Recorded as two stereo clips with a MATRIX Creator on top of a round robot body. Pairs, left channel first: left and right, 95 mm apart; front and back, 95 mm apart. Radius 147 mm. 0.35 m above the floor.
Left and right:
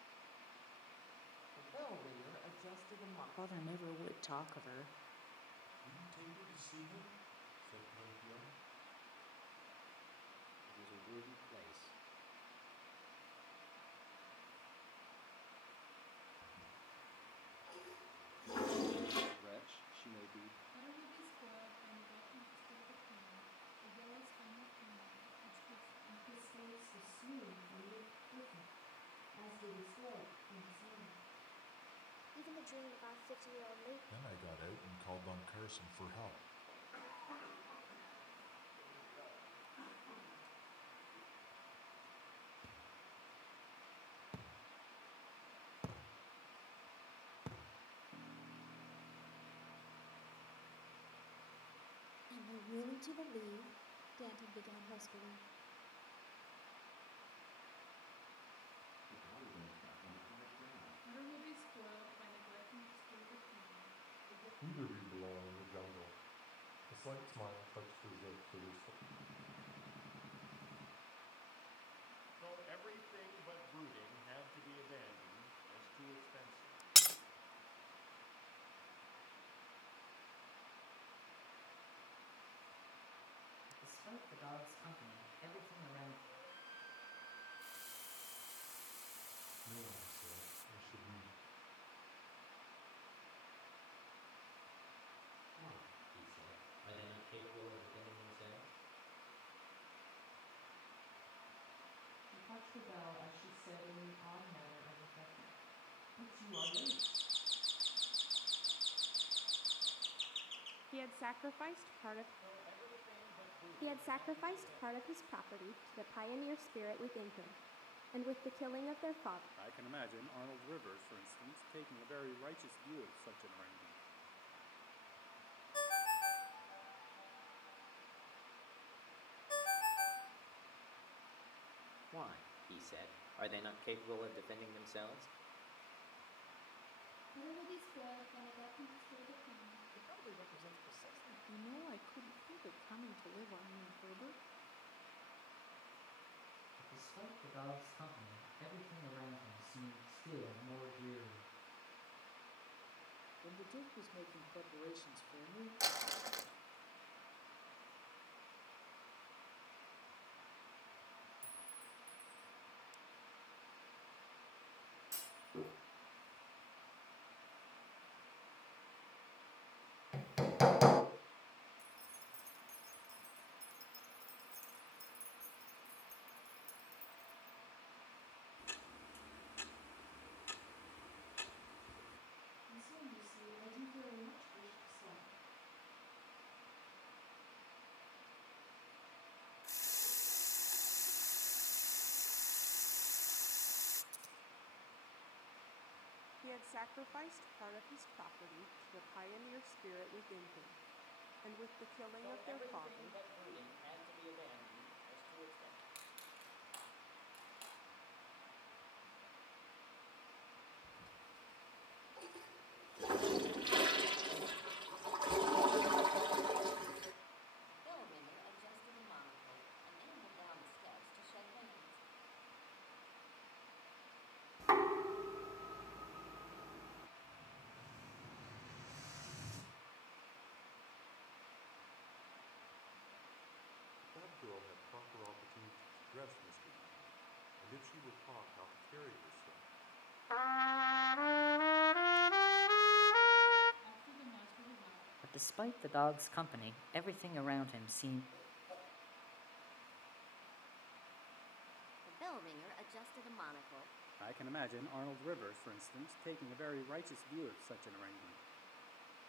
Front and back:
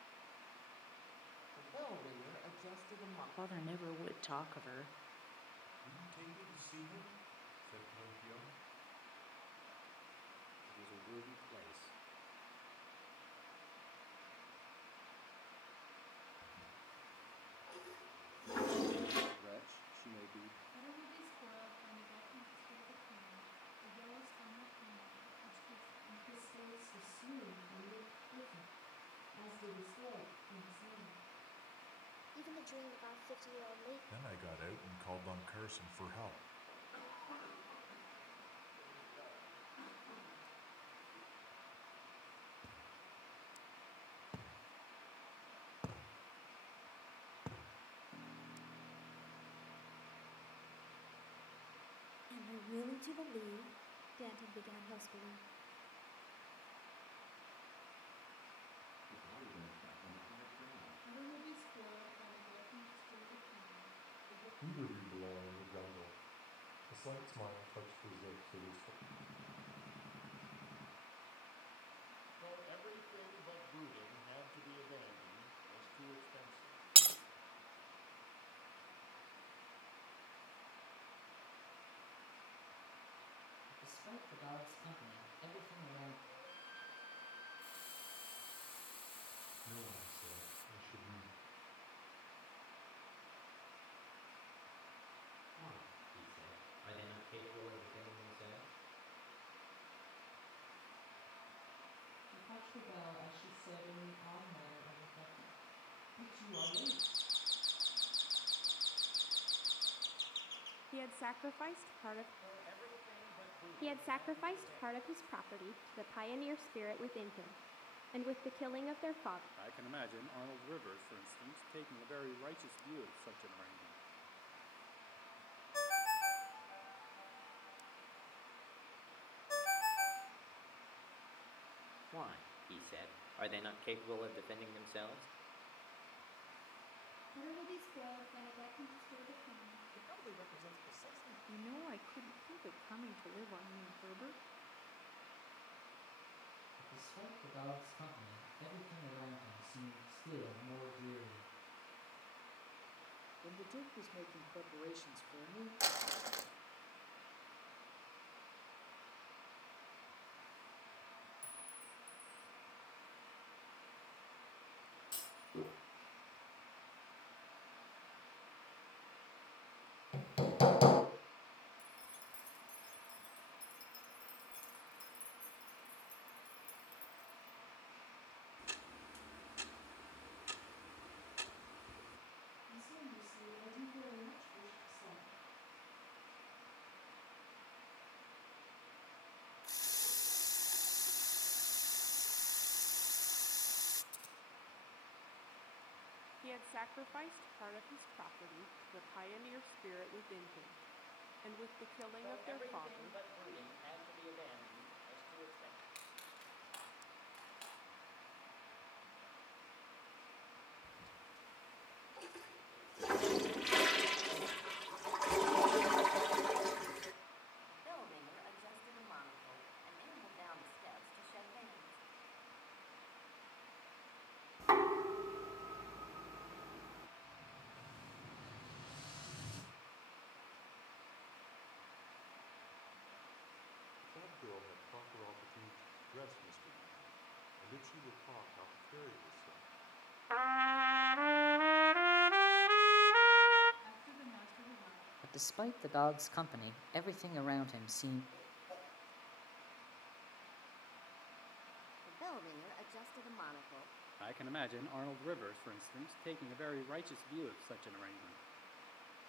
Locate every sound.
1.6 s a woman speaking: 45° left, 3 m
3.4 s a woman speaking: 70° left, 1.4 m
5.8 s a man speaking: 110° right, 3.5 m
10.7 s a man speaking: 125° right, 2 m
16.4 s a toilet flushing: 45° left, 6.5 m
19.3 s a man speaking: 160° right, 1.4 m
20.7 s a woman speaking: 100° right, 5 m
26.3 s a woman speaking: 15° left, 4.5 m
32.4 s a woman speaking: 35° left, 2 m
34.1 s a man speaking: 115° left, 1.7 m
36.7 s a cough: 30° left, 3 m
42.6 s a thud: 100° right, 2.5 m
48.1 s a piano: 90° right, 2.5 m
52.3 s a woman speaking: 65° left, 2 m
59.1 s a man speaking: 45° left, 6.5 m
61.0 s a woman speaking: 5° left, 6.5 m
64.6 s a man speaking: 20° left, 2.5 m
69.0 s a gunshot: 75° right, 6.5 m
72.4 s a man speaking: 10° left, 3.5 m
77.0 s breaking glass: straight behind, 1.3 m
83.7 s a man speaking: 20° right, 8 m
86.3 s a flute: 35° left, 6 m
87.6 s a running tap: straight ahead, 2 m
89.7 s a man speaking: 105° right, 6.5 m
95.6 s a man speaking: 105° right, 6.5 m
102.3 s a woman speaking: 20° right, 5 m
106.5 s a doorbell: 10° left, 2.5 m
110.9 s a woman speaking: 25° right, 0.9 m
112.4 s a man speaking: 75° right, 4 m
113.8 s a woman speaking: 110° right, 1.0 m
119.6 s a man speaking: 135° right, 1.2 m
125.7 s a ringtone: 55° left, 1.2 m
132.1 s a man speaking: 115° right, 1.9 m
137.3 s a woman speaking: 45° left, 8.5 m
139.9 s a man speaking: 55° left, 2.5 m
141.5 s a woman speaking: 110° left, 1.2 m
146.8 s a man speaking: 5° left, 5.5 m
153.4 s a man speaking: 80° left, 1.7 m
155.8 s crumpling: 135° right, 1.5 m
161.4 s a clink: 65° right, 3 m
165.1 s a clunk: 35° right, 7 m
170.1 s hammering: straight ahead, 2 m
171.8 s keys jangling: 30° right, 3.5 m
178.6 s ticking: 135° left, 1.6 m
182.7 s a woman speaking: 50° right, 7.5 m
189.6 s a running tap: 40° left, 0.8 m
194.1 s scissors: 40° right, 1.9 m
196.4 s a woman speaking: 115° right, 1.0 m
202.2 s a man speaking: 100° right, 4 m
205.8 s crushing: 80° right, 7 m
210.8 s a toilet flushing: 95° right, 2 m
217.7 s a woman speaking: 65° left, 3.5 m
224.6 s knocking: 135° right, 1.0 m
227.2 s an explosion: 35° right, 5.5 m
234.0 s a man speaking: 35° right, 2 m
240.3 s a trumpet: 120° left, 0.5 m
243.8 s a woman speaking: 55° left, 4.5 m
245.2 s a man speaking: 30° left, 1.0 m
248.3 s a whoosh: 50° left, 2.5 m
252.1 s a woman speaking: 5° right, 1.2 m
254.2 s a man speaking: 115° right, 0.9 m